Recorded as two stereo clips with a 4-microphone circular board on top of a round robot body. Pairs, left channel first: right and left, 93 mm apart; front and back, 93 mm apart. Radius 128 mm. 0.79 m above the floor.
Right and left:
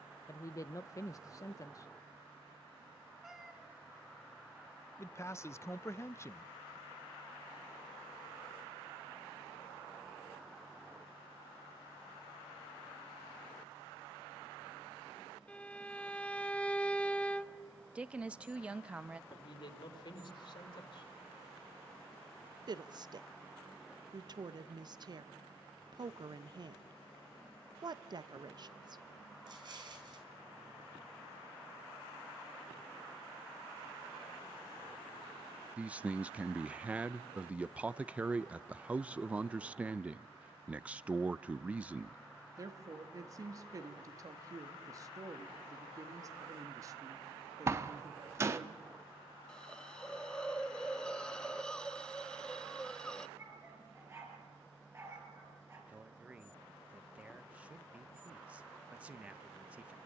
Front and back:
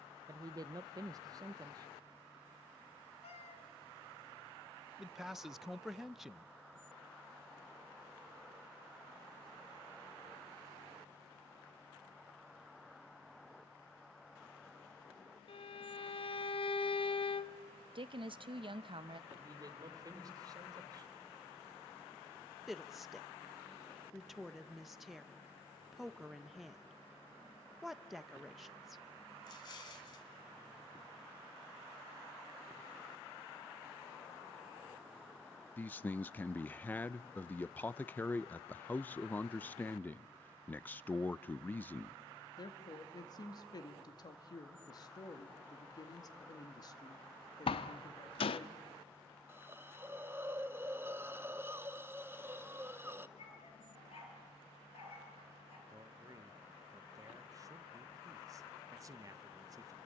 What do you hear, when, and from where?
0.3 s a woman speaking: 140° right, 0.6 m
3.2 s a cat meowing: 5° left, 1.8 m
5.0 s a man speaking: 95° right, 0.5 m
15.5 s a violin: 15° right, 1.1 m
17.9 s a woman speaking: 165° left, 0.9 m
19.3 s a woman speaking: 130° right, 3 m
22.7 s a woman speaking: 95° left, 1.0 m
29.5 s an explosion: 45° left, 3 m
35.8 s a man speaking: 35° left, 0.6 m
42.6 s a woman speaking: 40° left, 2 m
47.7 s a door slam: 25° left, 1.0 m
49.5 s a hiss: 160° right, 1.1 m
53.4 s a dog barking: 25° left, 6.5 m
55.9 s a man speaking: 160° left, 1.2 m